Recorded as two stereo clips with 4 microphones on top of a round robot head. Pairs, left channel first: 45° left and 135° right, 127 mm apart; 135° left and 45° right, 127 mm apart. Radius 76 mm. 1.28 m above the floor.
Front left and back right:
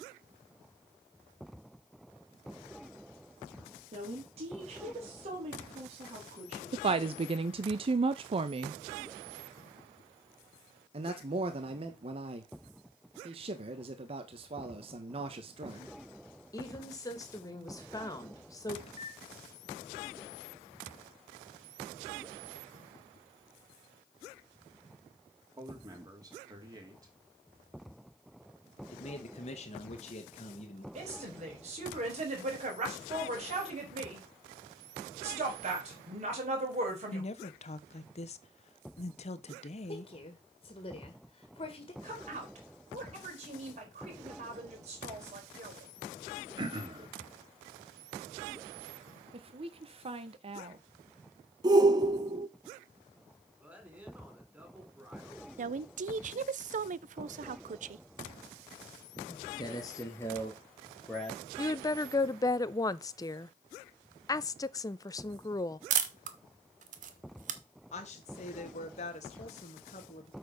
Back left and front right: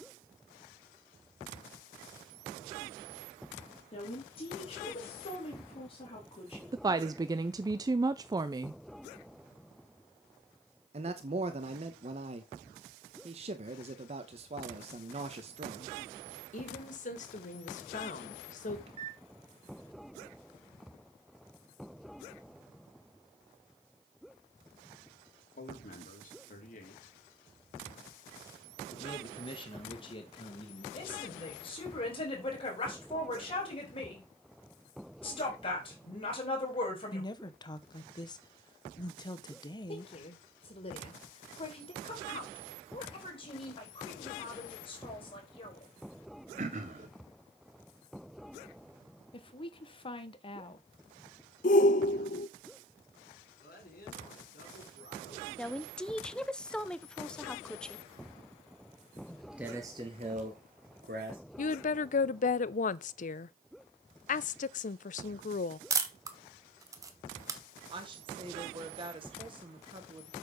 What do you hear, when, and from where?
3.9 s a woman speaking: 175° right, 2.5 m
6.7 s a woman speaking: 100° right, 0.5 m
10.9 s a man speaking: 85° right, 1.0 m
16.5 s a woman speaking: 110° left, 1.9 m
18.9 s a microwave: straight ahead, 1.1 m
25.6 s a man speaking: 160° left, 3 m
28.9 s a man speaking: 85° left, 1.2 m
30.9 s a woman speaking: 175° right, 4.5 m
37.1 s a woman speaking: 80° left, 0.9 m
39.9 s a woman speaking: 95° left, 1.7 m
42.0 s a woman speaking: 170° right, 4.5 m
46.6 s throat clearing: 80° right, 1.4 m
49.3 s a woman speaking: 175° right, 1.2 m
51.6 s a shout: 165° left, 0.9 m
53.6 s a woman speaking: 145° left, 4 m
55.6 s a woman speaking: 140° right, 0.6 m
59.2 s footsteps: 75° left, 1.4 m; by 61.4 s 40° right, 2.5 m
61.6 s a woman speaking: 110° left, 0.5 m
65.9 s a camera shutter: 110° right, 1.2 m
67.9 s a woman speaking: 10° left, 2 m